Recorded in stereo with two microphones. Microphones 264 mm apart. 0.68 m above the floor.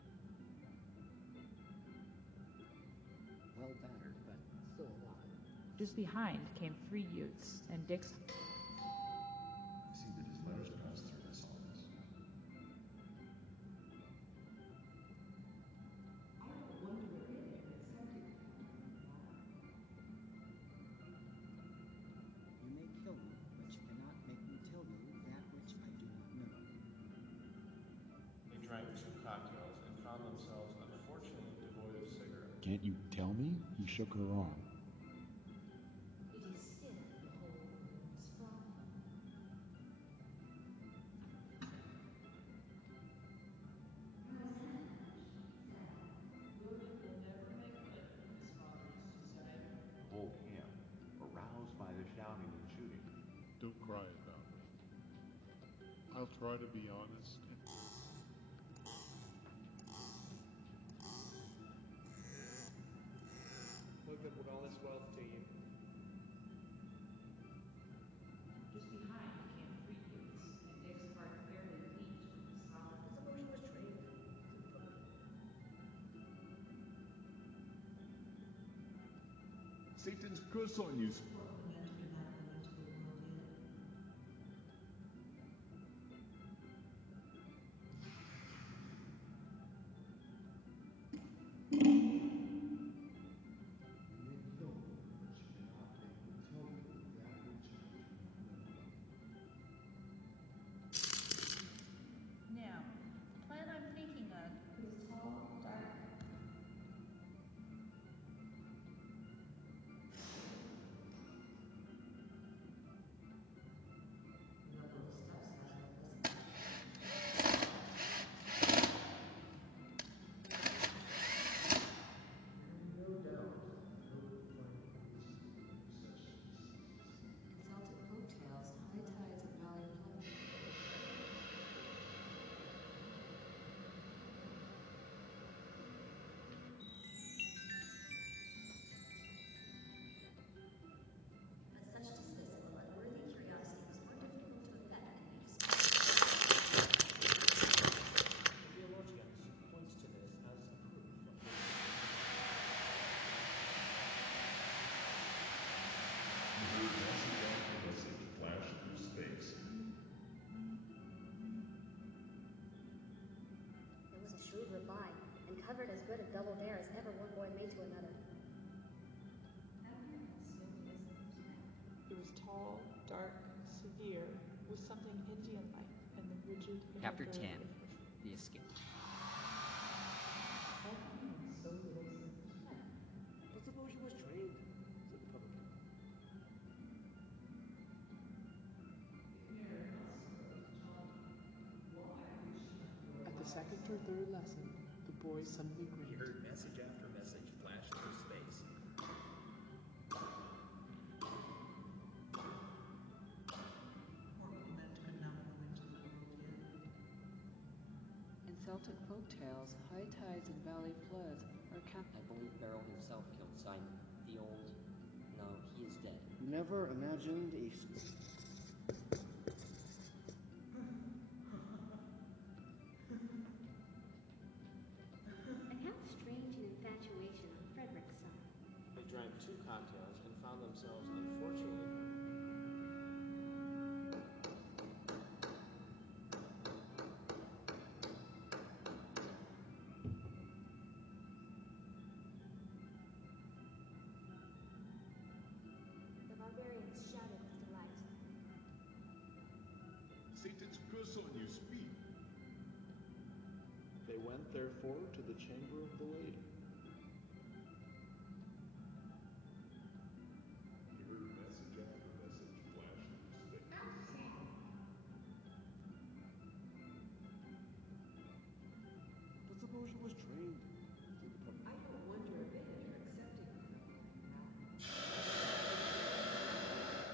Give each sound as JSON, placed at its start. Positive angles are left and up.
{"t": 3.5, "sound": "a man speaking", "side_deg": 0, "distance_m": 0.9}
{"t": 5.8, "sound": "a woman speaking", "side_deg": -10, "distance_m": 0.5}
{"t": 8.3, "sound": "a doorbell", "side_deg": 45, "distance_m": 5.0}
{"t": 9.9, "sound": "a man speaking", "side_deg": -40, "distance_m": 3.5}
{"t": 16.4, "sound": "a woman speaking", "side_deg": -20, "distance_m": 6.5}
{"t": 22.6, "sound": "a man speaking", "side_deg": 50, "distance_m": 0.8}
{"t": 28.5, "sound": "a man speaking", "side_deg": 0, "distance_m": 4.5}
{"t": 32.6, "sound": "a man speaking", "side_deg": -25, "distance_m": 0.5}
{"t": 36.3, "sound": "a woman speaking", "side_deg": -20, "distance_m": 3.0}
{"t": 41.2, "sound": "a drawer", "side_deg": -85, "distance_m": 3.5}
{"t": 44.2, "sound": "a woman speaking", "side_deg": 40, "distance_m": 6.5}
{"t": 46.5, "sound": "a woman speaking", "side_deg": 25, "distance_m": 6.0}
{"t": 50.0, "sound": "a man speaking", "side_deg": 0, "distance_m": 1.4}
{"t": 53.6, "sound": "a man speaking", "side_deg": 20, "distance_m": 0.6}
{"t": 57.7, "sound": "cutlery clinking", "side_deg": 10, "distance_m": 0.9}
{"t": 64.1, "sound": "a man speaking", "side_deg": -35, "distance_m": 1.7}
{"t": 68.7, "sound": "a woman speaking", "side_deg": -5, "distance_m": 8.5}
{"t": 73.0, "sound": "a man speaking", "side_deg": 55, "distance_m": 3.5}
{"t": 80.0, "sound": "a man speaking", "side_deg": 10, "distance_m": 0.8}
{"t": 81.3, "sound": "a woman speaking", "side_deg": 25, "distance_m": 6.5}
{"t": 87.9, "sound": "writing", "side_deg": 60, "distance_m": 9.0}
{"t": 91.1, "sound": "scissors", "side_deg": -55, "distance_m": 3.0}
{"t": 94.1, "sound": "a man speaking", "side_deg": 5, "distance_m": 9.5}
{"t": 100.9, "sound": "a crack", "side_deg": 65, "distance_m": 0.9}
{"t": 102.5, "sound": "a woman speaking", "side_deg": -5, "distance_m": 3.5}
{"t": 104.8, "sound": "a woman speaking", "side_deg": 15, "distance_m": 4.5}
{"t": 106.2, "sound": "a thud", "side_deg": 85, "distance_m": 2.0}
{"t": 110.1, "sound": "a gunshot", "side_deg": 35, "distance_m": 8.5}
{"t": 114.7, "sound": "a woman speaking", "side_deg": 65, "distance_m": 6.0}
{"t": 116.2, "sound": "a drill", "side_deg": -35, "distance_m": 1.0}
{"t": 122.6, "sound": "a man speaking", "side_deg": 65, "distance_m": 3.0}
{"t": 127.5, "sound": "a woman speaking", "side_deg": 0, "distance_m": 5.5}
{"t": 130.2, "sound": "a hiss", "side_deg": -40, "distance_m": 2.5}
{"t": 136.8, "sound": "a chime", "side_deg": 25, "distance_m": 0.9}
{"t": 141.7, "sound": "a woman speaking", "side_deg": -70, "distance_m": 4.0}
{"t": 145.6, "sound": "crumpling", "side_deg": -65, "distance_m": 0.6}
{"t": 148.6, "sound": "a man speaking", "side_deg": 25, "distance_m": 3.0}
{"t": 151.4, "sound": "a scream", "side_deg": 20, "distance_m": 9.0}
{"t": 156.6, "sound": "a man speaking", "side_deg": 45, "distance_m": 3.0}
{"t": 159.6, "sound": "a phone buzzing", "side_deg": 10, "distance_m": 2.5}
{"t": 164.1, "sound": "a woman speaking", "side_deg": -10, "distance_m": 2.5}
{"t": 169.8, "sound": "a woman speaking", "side_deg": 45, "distance_m": 5.5}
{"t": 172.1, "sound": "a woman speaking", "side_deg": -20, "distance_m": 1.7}
{"t": 177.0, "sound": "a man speaking", "side_deg": 0, "distance_m": 0.6}
{"t": 178.7, "sound": "a hair dryer", "side_deg": 80, "distance_m": 4.5}
{"t": 180.8, "sound": "a woman speaking", "side_deg": 15, "distance_m": 2.5}
{"t": 183.5, "sound": "a man speaking", "side_deg": 35, "distance_m": 1.3}
{"t": 189.3, "sound": "a woman speaking", "side_deg": 25, "distance_m": 7.0}
{"t": 193.2, "sound": "a woman speaking", "side_deg": 15, "distance_m": 1.4}
{"t": 196.1, "sound": "a man speaking", "side_deg": -55, "distance_m": 2.0}
{"t": 197.9, "sound": "a pop", "side_deg": 75, "distance_m": 6.5}
{"t": 204.4, "sound": "a woman speaking", "side_deg": -60, "distance_m": 5.0}
{"t": 208.5, "sound": "a woman speaking", "side_deg": 5, "distance_m": 1.3}
{"t": 212.1, "sound": "a man speaking", "side_deg": -25, "distance_m": 1.5}
{"t": 216.4, "sound": "a man speaking", "side_deg": -30, "distance_m": 0.8}
{"t": 218.0, "sound": "writing", "side_deg": 45, "distance_m": 0.6}
{"t": 220.7, "sound": "laughter", "side_deg": 60, "distance_m": 2.5}
{"t": 225.7, "sound": "a woman speaking", "side_deg": 45, "distance_m": 2.0}
{"t": 229.0, "sound": "a man speaking", "side_deg": 20, "distance_m": 2.5}
{"t": 230.9, "sound": "a flute", "side_deg": 65, "distance_m": 7.5}
{"t": 234.1, "sound": "a thud", "side_deg": -85, "distance_m": 1.3}
{"t": 240.0, "sound": "a cupboard door", "side_deg": -25, "distance_m": 0.7}
{"t": 246.3, "sound": "a woman speaking", "side_deg": -15, "distance_m": 2.5}
{"t": 250.4, "sound": "a man speaking", "side_deg": 55, "distance_m": 1.4}
{"t": 254.1, "sound": "a man speaking", "side_deg": 30, "distance_m": 1.3}
{"t": 260.9, "sound": "a man speaking", "side_deg": -35, "distance_m": 2.0}
{"t": 263.7, "sound": "a child speaking", "side_deg": 40, "distance_m": 3.0}
{"t": 269.5, "sound": "a man speaking", "side_deg": -30, "distance_m": 1.1}
{"t": 271.6, "sound": "a woman speaking", "side_deg": -70, "distance_m": 3.0}
{"t": 274.8, "sound": "a hiss", "side_deg": -20, "distance_m": 6.5}